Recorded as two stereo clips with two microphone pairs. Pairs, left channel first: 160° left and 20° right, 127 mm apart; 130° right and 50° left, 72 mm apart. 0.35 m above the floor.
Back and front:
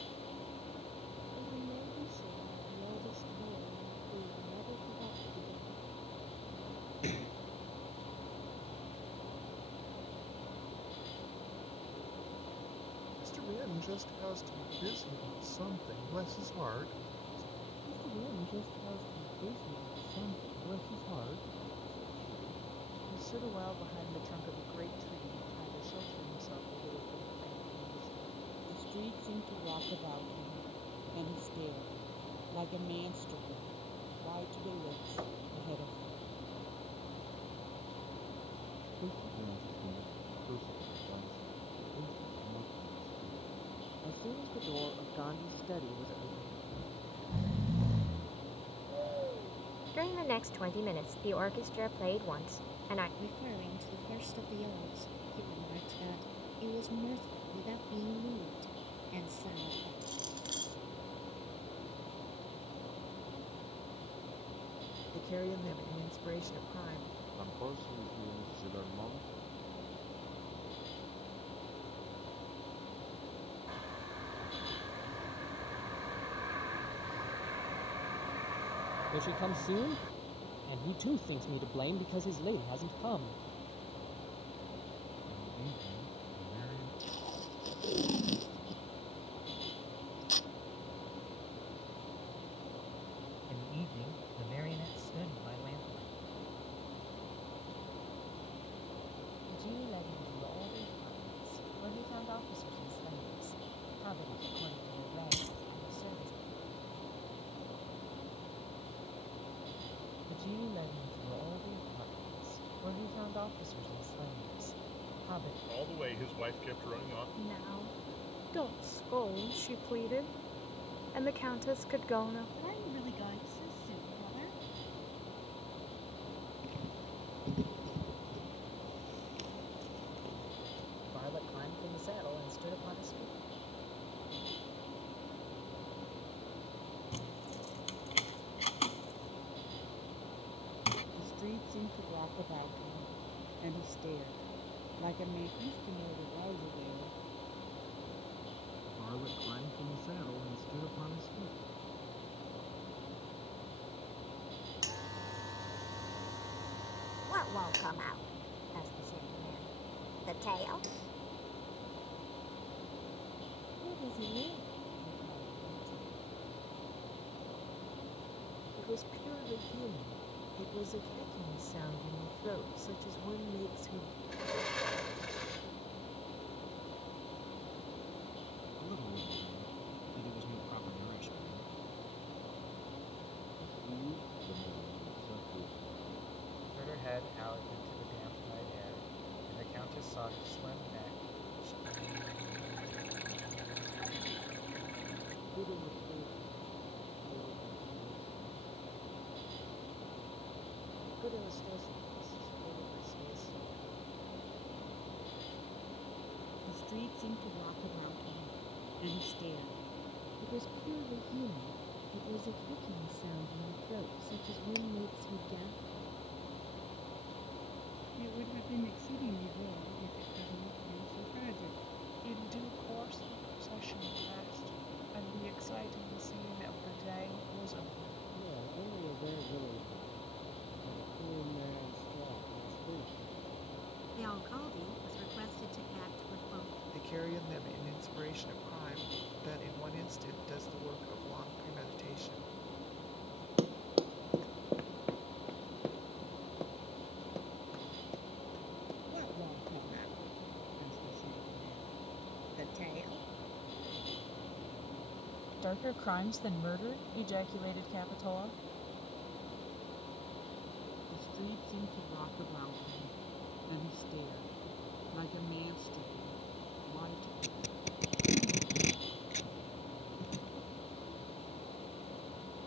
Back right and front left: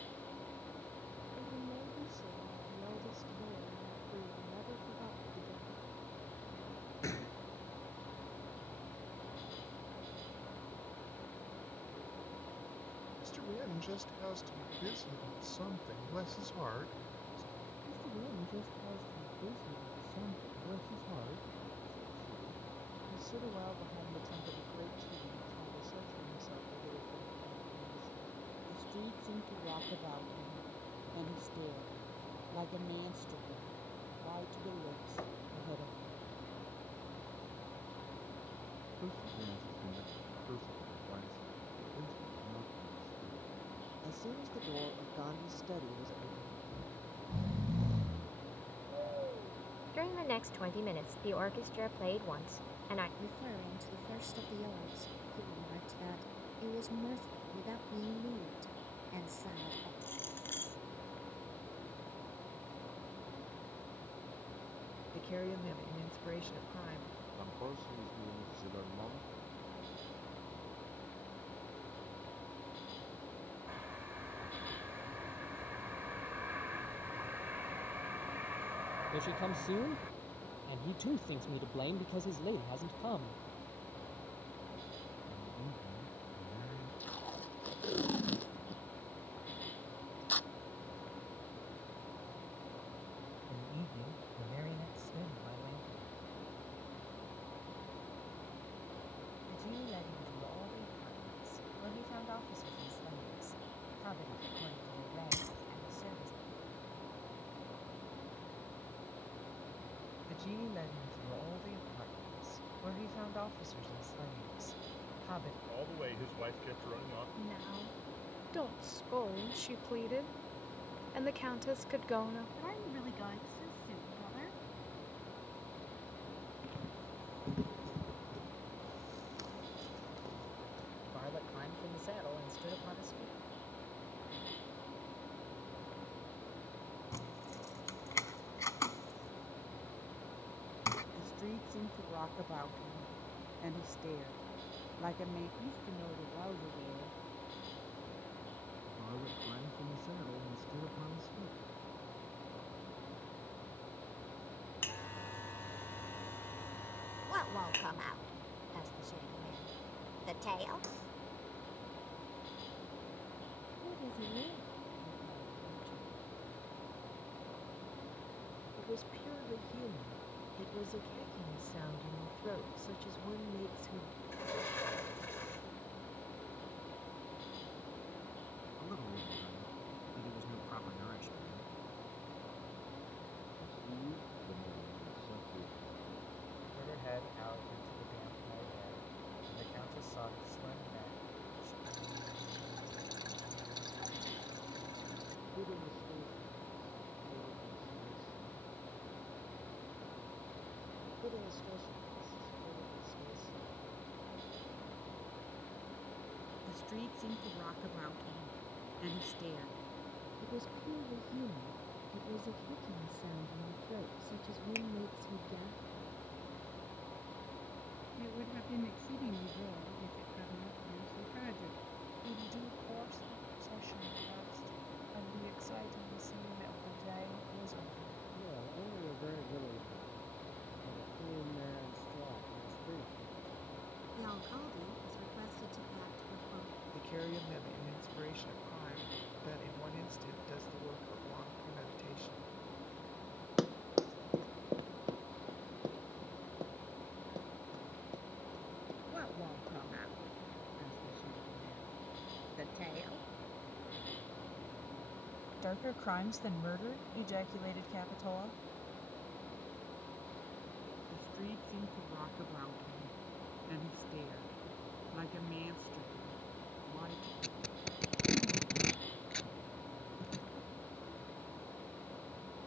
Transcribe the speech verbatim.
But we may be sure our eldest born we will never forget again. Mister Wren just has to be busy about something, bless his heart. Mister Wren just has to be busy about something, bless his heart. He stood a while behind the trunk of a great tree, trying to shelter himself a little from the rain beneath. The street seemed to rock about him, and he stared, like a man stricken, white to the lips, ahead of him. First he glances from the crucible and glasses, but instantly nothing is stirred. As soon as the door of Gandhi's study was opened. During the next twenty minutes, the orchestra played once, and I... Referring to the first of the odes, he remarked that it was mirthful without being lewd, and sad at... They carry in them an inspiration of crime. When persons being Zillerman. Will she come soon? And he too thinks me to blame because his lady hasn't come. In the evening, Valerian... In the evening, the marionettes study by lamplight. The Jew led him through all the apartments, where he found officers and slaves, habited according to their rank and the service. The genie led him through all the apartments, where he found officers and slaves, habit. All the way his wife kept running on. Now, don't scold, she pleaded. And the Countess could go no... But are you really going so soon, brother? Violet climbed from the saddle and stood upon his feet. The street seemed to rock about him, and he stared, like a man used to know the rouser there. Violet climbed from the saddle and stood upon his feet. What won't come out? Asked the Shaggy Man. The tail? Where does he live? Inquired the creature. It was purely human. It was a cackling sound in the throat, such as one makes who... A little would be heard, though there was no proper nourishment in it. Asleep, the marionette softly cried. Put her head out into the damp night air, and the Countess saw her slim neck. Bitter mistake, good imagination. Good illustration, please, supported by spacesuit. The street seemed to rock about him, and he stared. It was purely human. It was a cackling sound in the throat, such as one makes who gap. It would have been exceedingly dull if it had not been so tragic. In due course the procession passed, and the exciting scene of the day was over. Well, only a very little longer, but a poor man's strap must break yet. The alcalde was requested to act with both. They carry in them an inspiration of crime that in one instant does the work of long premeditation. What won't come out? Asked the Shaggy Man. The tail? Darker crimes than murder? Ejaculated Capitola. The street seemed to rock about him, and he stared, like a man stricken, white.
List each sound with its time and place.
1.4 s a woman speaking: 15° left
7.0 s a gunshot: 175° right
13.2 s a man speaking: 55° right
17.9 s a man speaking: 80° left
23.1 s a woman speaking: 75° left
28.7 s a woman speaking: 25° left
35.2 s a thud: 75° right
39.0 s a man speaking: 10° left
44.0 s a woman speaking: 85° left
46.7 s snoring: 45° left
49.9 s a woman speaking: 150° right
53.2 s a woman speaking: 5° left
60.0 s keys jangling: 70° right
65.1 s a woman speaking: straight behind
67.4 s a man speaking: 35° left
73.7 s a bird: 15° left
79.1 s a man speaking: 145° right
85.3 s a man speaking: 140° right
87.0 s tape being pulled: 165° left
93.5 s a man speaking: 75° left
99.5 s a woman speaking: 165° right
105.3 s a splash: 5° left
110.3 s a woman speaking: 40° right
115.7 s a man speaking: 70° left
117.4 s a woman speaking: 125° left
122.6 s a woman speaking: 160° left
126.6 s footsteps: 15° right; by 130.9 s 15° left
131.0 s a man speaking: 15° right
137.1 s keys jangling: 175° right
141.2 s a woman speaking: 30° right
145.6 s a woman speaking: 15° right
148.9 s a man speaking: 80° left
154.8 s a buzzer: 75° right
157.3 s a woman speaking: 135° left
160.8 s a snare drum: 10° right
163.8 s a woman speaking: 135° right
168.8 s a woman speaking: straight behind
174.2 s a sliding door: 125° right
178.8 s a man speaking: 175° left
183.6 s a man speaking: 135° right
186.8 s a man speaking: 105° right
191.8 s dripping: 60° left
195.5 s a man speaking: 60° left
201.1 s a man speaking: 45° left
206.7 s a woman speaking: 140° left
210.4 s a woman speaking: 40° left
214.8 s a finger snap: 105° left
218.2 s a woman speaking: 155° left
222.2 s a woman speaking: 80° left
228.3 s a man speaking: straight behind
234.2 s a woman speaking: 80° left
236.9 s a woman speaking: 110° right
243.6 s running footsteps: 40° right; by 250.1 s 70° left
249.1 s a woman speaking: 20° right
255.6 s a woman speaking: 155° right
261.1 s a woman speaking: 115° left
267.4 s tape being pulled: 150° left